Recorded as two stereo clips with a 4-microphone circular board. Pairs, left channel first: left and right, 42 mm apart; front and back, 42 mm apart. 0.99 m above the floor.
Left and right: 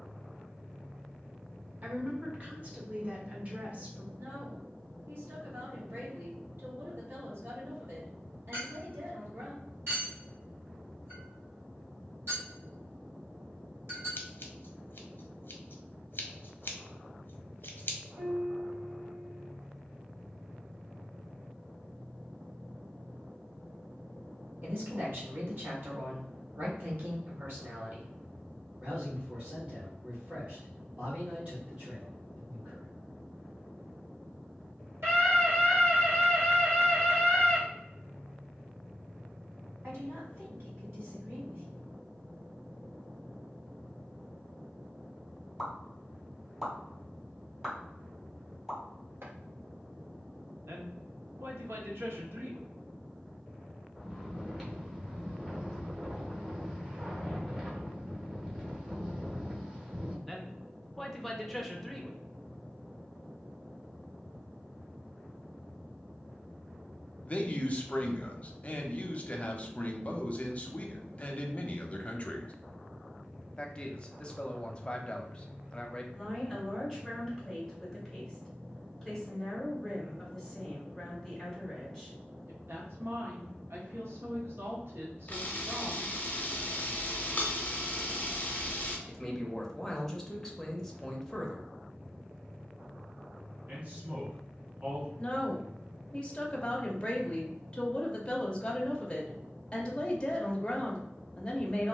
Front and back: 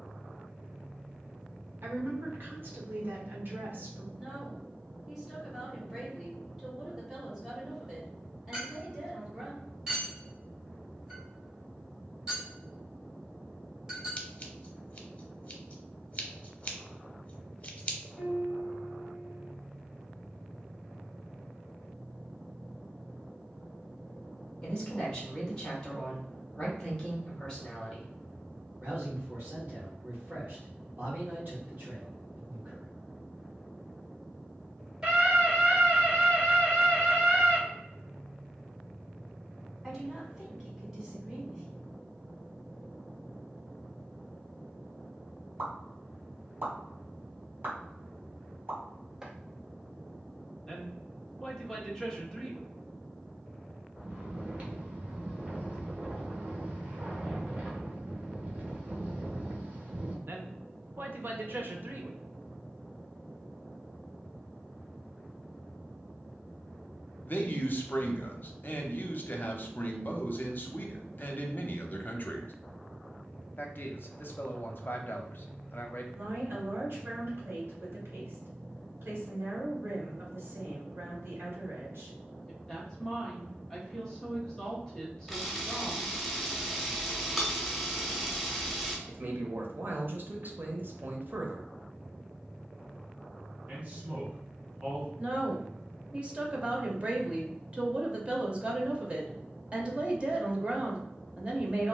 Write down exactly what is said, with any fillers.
I remember constantly that address from. In this connection, read the chapter on right thinking and personality. Rousing before sundown, refreshed, Bobby and I took the trail with New Current. Why'd you find the treasure three? And why'd you find the treasure three? They use spring guns and used to have spring bows in Sweden and in many other countries. Fact is, this fellow wants five dollars, and I'm ready. Line a large round plate with the paste. Place the narrow rim of the same round the outer edge. If that's mine, I feel so exalted, so strong. It may be worthwhile just to explain this point further. And smoke. All. No. He stuck about him bravely till one of the fellows got enough of it and lay dead on the ground, and then he made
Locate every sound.
1.8 s a woman speaking: 145° right, 1.2 m
4.2 s a woman speaking: 105° right, 1.7 m
8.5 s a clink: 110° right, 1.8 m
14.2 s scissors: 55° left, 0.6 m
18.2 s a piano: 95° right, 1.4 m
24.6 s a man speaking: 70° right, 1.5 m
28.8 s a man speaking: 145° right, 1.1 m
35.0 s a scream: 110° right, 1.7 m
39.8 s a woman speaking: 105° right, 1.9 m
45.6 s a pop: 170° right, 1.4 m
49.2 s chopping: 105° right, 0.8 m
50.7 s a man speaking: 75° right, 0.9 m
54.0 s snoring: 165° right, 1.0 m
60.3 s a man speaking: straight behind, 0.6 m
67.2 s a man speaking: 35° left, 0.6 m
73.6 s a man speaking: 25° left, 0.6 m
76.1 s a woman speaking: 170° right, 1.3 m
82.5 s a woman speaking: 75° right, 1.0 m
85.3 s a camera shutter: 90° left, 0.7 m
89.1 s a man speaking: 170° left, 0.7 m
93.7 s a man speaking: 135° right, 1.2 m
95.2 s a woman speaking: 140° left, 0.7 m